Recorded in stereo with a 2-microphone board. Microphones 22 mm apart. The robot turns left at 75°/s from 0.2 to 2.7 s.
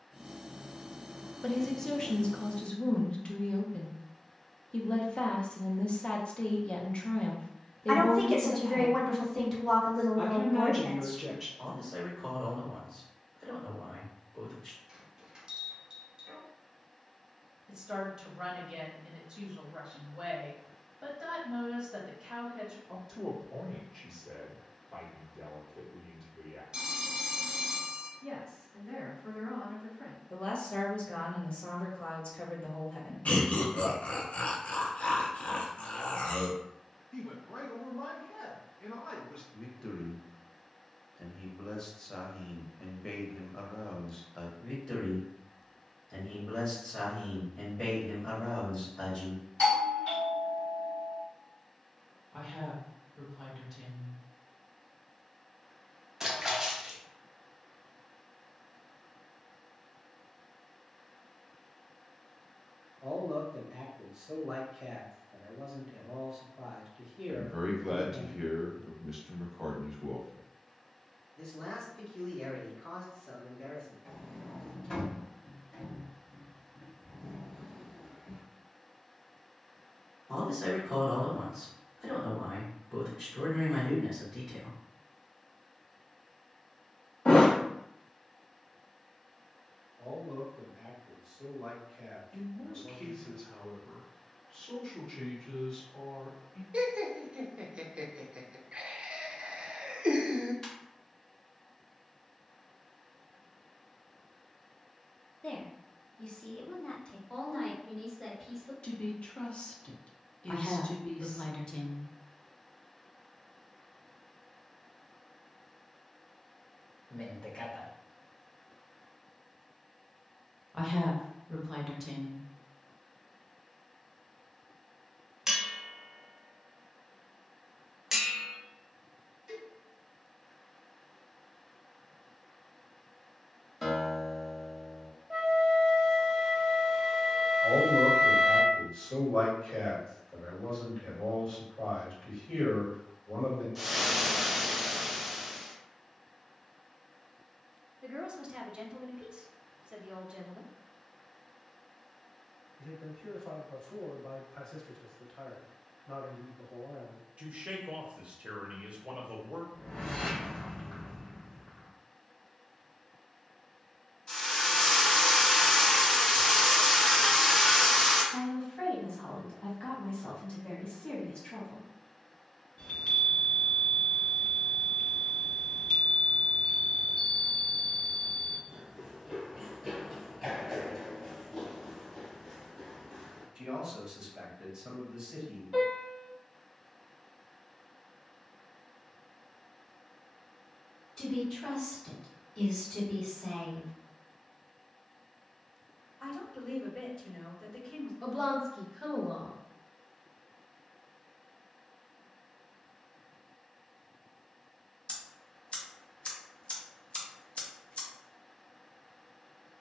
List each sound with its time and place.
1.4 s a woman speaking: straight behind, 0.5 m; by 8.9 s 85° left, 0.5 m
7.9 s a woman speaking: 10° left (ahead or behind), 1.0 m
10.2 s a woman speaking: 5° right (ahead or behind), 1.1 m
11.6 s a man speaking: 20° left (ahead or behind), 1.7 m
14.9 s a bell: 35° right (ahead or behind), 0.7 m
17.7 s a woman speaking: 30° right (ahead or behind), 1.0 m
22.9 s a man speaking: centre (ahead or behind), 1.4 m
26.7 s a phone ringing: 35° right (ahead or behind), 0.7 m
28.2 s a woman speaking: 40° left (ahead or behind), 1.9 m
30.3 s a woman speaking: 60° left (ahead or behind), 1.1 m
33.2 s laughter: 75° left (ahead or behind), 0.5 m
37.1 s a man speaking: 35° left (ahead or behind), 0.6 m
39.5 s a man speaking: 20° left (ahead or behind), 0.7 m
44.6 s a man speaking: 40° left (ahead or behind), 1.6 m
49.6 s a doorbell: 45° left (ahead or behind), 1.5 m
52.3 s a woman speaking: centre (ahead or behind), 1.5 m
56.2 s a splash: 25° right (ahead or behind), 0.6 m
63.0 s a man speaking: 20° right (ahead or behind), 1.1 m
67.3 s a man speaking: 15° right (ahead or behind), 0.6 m
71.4 s a man speaking: 30° left (ahead or behind), 1.3 m
74.0 s a sliding door: 30° left (ahead or behind), 1.1 m
80.3 s a man speaking: centre (ahead or behind), 1.1 m
87.2 s a thud: 40° left (ahead or behind), 0.6 m
90.0 s a man speaking: centre (ahead or behind), 1.5 m
92.3 s a man speaking: 25° left (ahead or behind), 1.8 m
96.7 s laughter: 60° right (ahead or behind), 0.6 m
100.6 s a ringtone: 25° left (ahead or behind), 1.5 m
105.4 s a woman speaking: 50° left (ahead or behind), 0.7 m
107.3 s a woman speaking: 5° left (ahead or behind), 1.5 m
108.8 s a woman speaking: 60° left (ahead or behind), 0.6 m
110.5 s a woman speaking: 45° left (ahead or behind), 0.7 m
117.1 s a man speaking: 55° left (ahead or behind), 1.0 m
120.7 s a woman speaking: 5° right (ahead or behind), 0.7 m
125.5 s a bell: 20° right (ahead or behind), 0.5 m
129.5 s a cowbell: 30° right (ahead or behind), 1.1 m
133.8 s a guitar: 5° left (ahead or behind), 1.1 m
135.3 s a flute: 20° right (ahead or behind), 0.6 m
137.6 s a man speaking: 35° left (ahead or behind), 1.7 m
143.8 s frying: 5° right (ahead or behind), 0.6 m
148.0 s a woman speaking: 45° right (ahead or behind), 0.5 m
152.8 s a man speaking: 20° left (ahead or behind), 0.8 m
157.4 s a man speaking: 60° right (ahead or behind), 0.7 m
159.7 s a whoosh: 35° left (ahead or behind), 1.3 m
164.3 s a drill: 45° left (ahead or behind), 1.7 m
168.3 s a woman speaking: 60° left (ahead or behind), 1.2 m
172.8 s a chime: 50° left (ahead or behind), 1.3 m
178.7 s running footsteps: 25° right (ahead or behind), 1.4 m; by 183.4 s 30° left (ahead or behind), 2 m
183.6 s a man speaking: 25° right (ahead or behind), 1.1 m
185.7 s a piano: 15° right (ahead or behind), 1.3 m
191.2 s a woman speaking: 40° left (ahead or behind), 1.8 m
196.2 s a woman speaking: 35° left (ahead or behind), 1.7 m
198.2 s a woman speaking: 5° left (ahead or behind), 0.6 m
205.1 s ticking: 60° left (ahead or behind), 0.6 m